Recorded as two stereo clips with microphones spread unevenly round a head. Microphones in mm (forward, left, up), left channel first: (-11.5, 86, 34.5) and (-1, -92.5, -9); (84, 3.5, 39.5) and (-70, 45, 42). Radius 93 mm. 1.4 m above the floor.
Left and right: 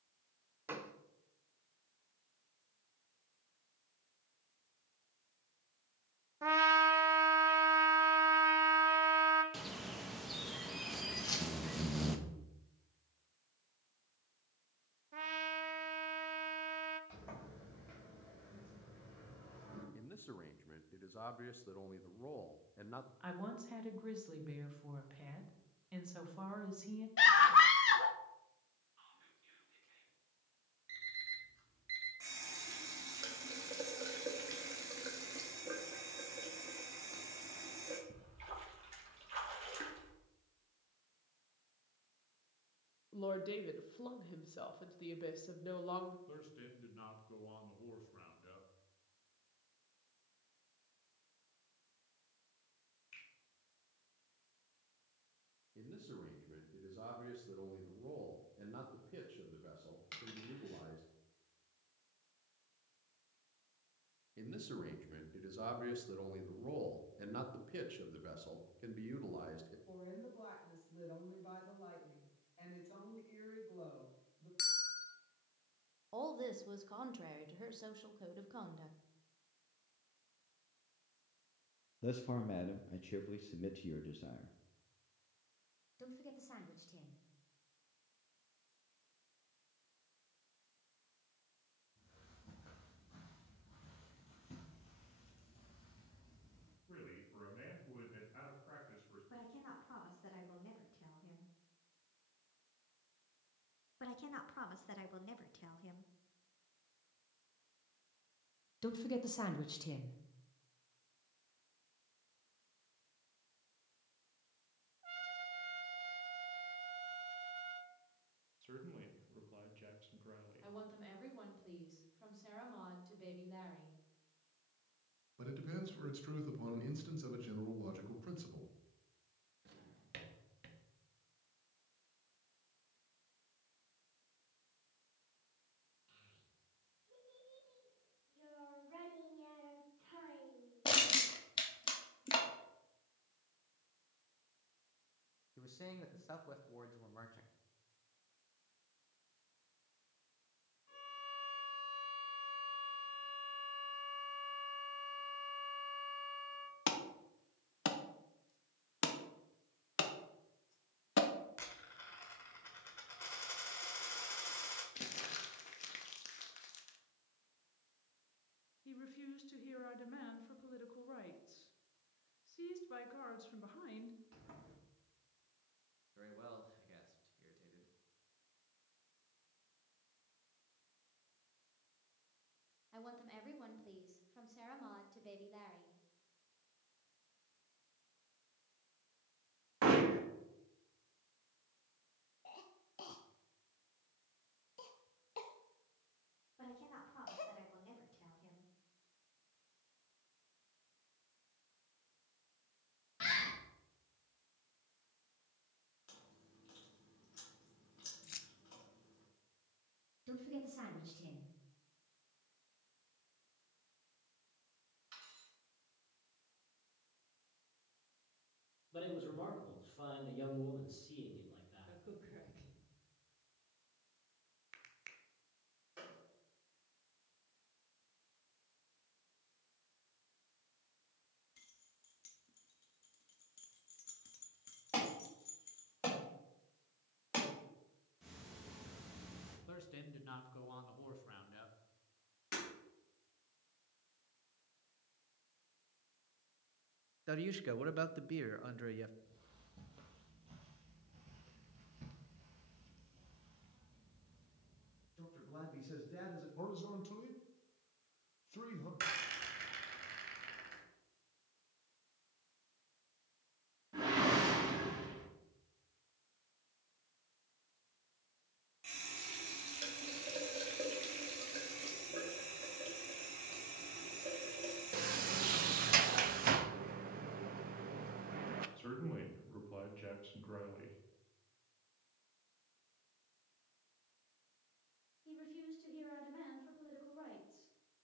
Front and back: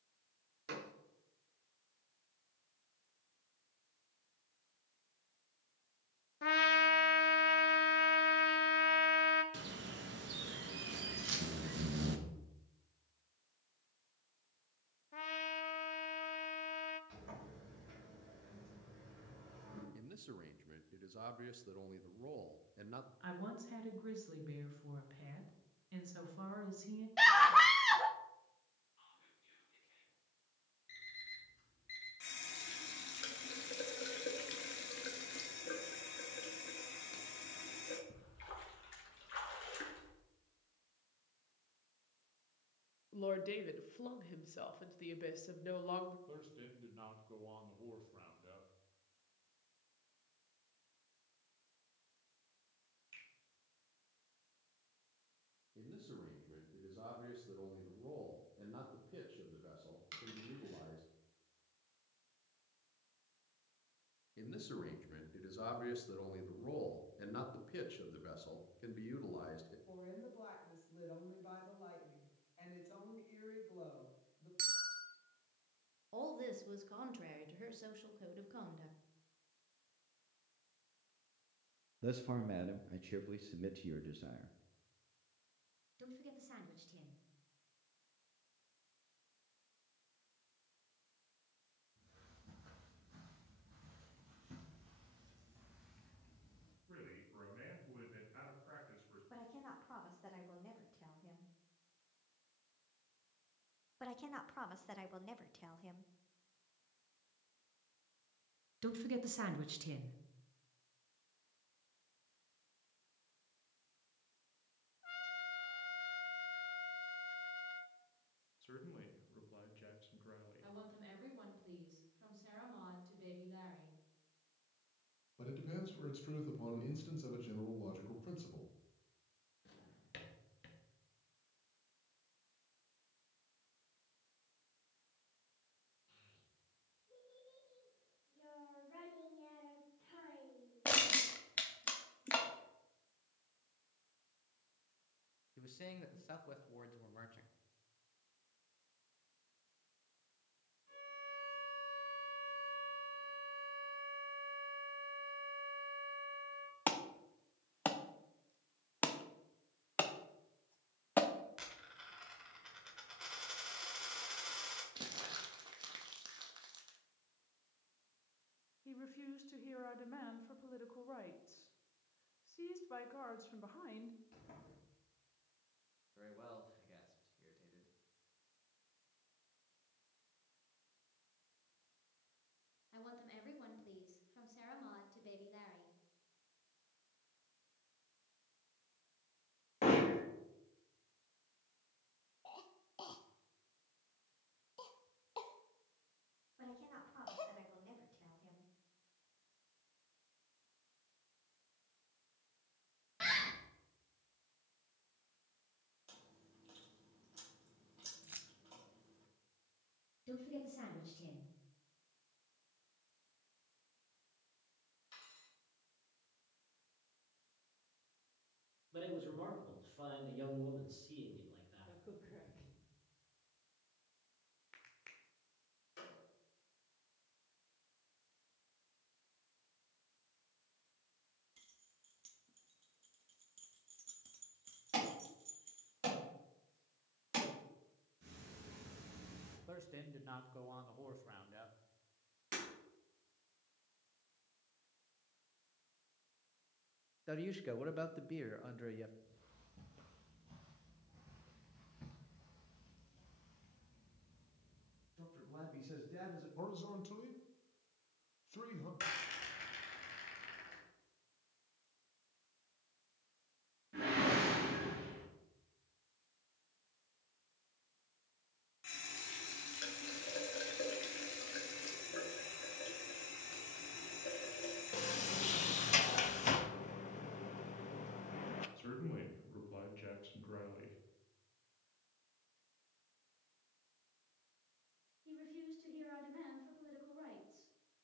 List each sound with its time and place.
0.7 s a gunshot: 165° right, 1.0 m
6.4 s a trumpet: 5° right, 0.6 m
9.5 s a bird: 175° left, 0.8 m
11.2 s keys jangling: 160° left, 1.5 m
15.1 s a trumpet: 55° right, 0.6 m
17.1 s a sliding door: 175° left, 4.5 m
19.9 s a man speaking: straight behind, 0.6 m
23.2 s a woman speaking: 175° right, 1.7 m
27.2 s a scream: 75° left, 0.7 m
29.0 s whispering: 75° right, 2 m
30.9 s an alarm clock: 65° right, 1.9 m
32.2 s a running tap: 10° right, 1.3 m
38.1 s a splash: 30° right, 2.5 m
43.1 s a woman speaking: 25° left, 0.9 m
46.3 s a man speaking: 105° left, 1.6 m
53.1 s a finger snap: 105° left, 4 m
55.8 s a man speaking: 135° right, 1.2 m
60.1 s a dropped coin: 175° left, 3 m
64.4 s a man speaking: 40° right, 1.2 m
69.9 s a woman speaking: 35° left, 2.5 m
74.6 s a bell: 135° left, 1.4 m
76.1 s a woman speaking: 155° right, 0.9 m
82.0 s a man speaking: 150° left, 0.5 m
86.0 s a woman speaking: 170° left, 1.4 m
92.0 s footsteps: 150° left, 4.5 m; by 96.8 s 35° left, 1.9 m
96.9 s a man speaking: 145° left, 3.5 m
99.3 s a woman speaking: 75° left, 1.5 m
104.0 s a woman speaking: 75° left, 0.9 m
108.8 s a woman speaking: 160° left, 0.7 m
115.0 s a trumpet: 25° right, 0.6 m
118.6 s a man speaking: 35° right, 1.5 m
120.6 s a woman speaking: 175° right, 3 m
125.4 s a man speaking: 75° right, 1.6 m
129.7 s a drawer: 45° right, 1.3 m
136.1 s a child speaking: 85° right, 3.5 m
140.8 s crushing: 60° left, 1.0 m
145.6 s a man speaking: 15° left, 1.2 m
150.9 s a violin: 130° left, 5 m
156.9 s an alarm: 65° left, 0.9 m
161.6 s a dropped coin: 85° left, 1.2 m
164.9 s crumpling: 110° left, 1.0 m
168.8 s a woman speaking: 60° left, 1.1 m
174.3 s a sliding door: 60° right, 2.5 m
176.2 s a man speaking: 105° right, 1.3 m
182.9 s a woman speaking: 5° left, 1.7 m
189.8 s hammering: 70° right, 1.6 m
192.4 s a cough: 45° left, 0.5 m
196.6 s a woman speaking: 155° left, 5 m
203.2 s a bird: 80° left, 2 m
206.1 s chewing: 110° left, 4 m
208.2 s keys jangling: 85° left, 0.6 m
210.3 s a woman speaking: 70° right, 2 m
215.1 s cutlery clinking: 80° right, 4 m
218.9 s a man speaking: 155° left, 5.5 m
221.8 s a crack: 95° right, 1.2 m
226.0 s a gunshot: 5° right, 3 m
231.6 s keys jangling: 110° left, 1.2 m
234.9 s an alarm: 170° left, 4.5 m
238.2 s ticking: 175° right, 2 m
239.7 s a man speaking: 90° left, 1.1 m
242.5 s breaking glass: 125° left, 5 m
247.3 s a man speaking: 105° right, 0.5 m
249.2 s footsteps: 160° right, 2.5 m; by 255.1 s 10° right, 2.5 m
255.2 s a man speaking: 150° left, 5 m
256.6 s a man speaking: 35° left, 1.5 m
259.0 s a rattle: 50° right, 1.5 m
263.9 s a whoosh: 160° right, 1.9 m
268.8 s a running tap: 25° right, 1.7 m
274.9 s a sliding door: 60° right, 0.5 m
278.8 s a man speaking: 10° left, 2.5 m
285.2 s a woman speaking: 155° left, 5 m